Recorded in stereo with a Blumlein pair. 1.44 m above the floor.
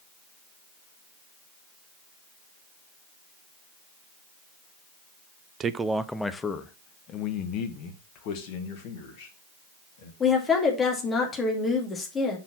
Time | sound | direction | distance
5.6 | a man speaking | 25° right | 0.5 m
10.2 | a woman speaking | 15° left | 2.5 m